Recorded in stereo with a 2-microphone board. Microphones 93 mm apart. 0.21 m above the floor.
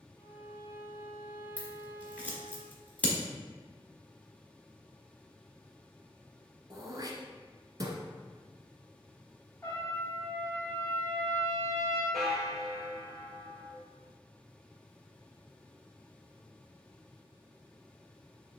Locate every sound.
0.2 s a violin: 20° left (ahead or behind), 1.0 m
1.6 s scissors: 15° left (ahead or behind), 0.9 m
6.7 s throat clearing: 40° right (ahead or behind), 0.6 m
9.6 s a trumpet: 30° left (ahead or behind), 0.9 m
12.1 s a bell: centre (ahead or behind), 0.7 m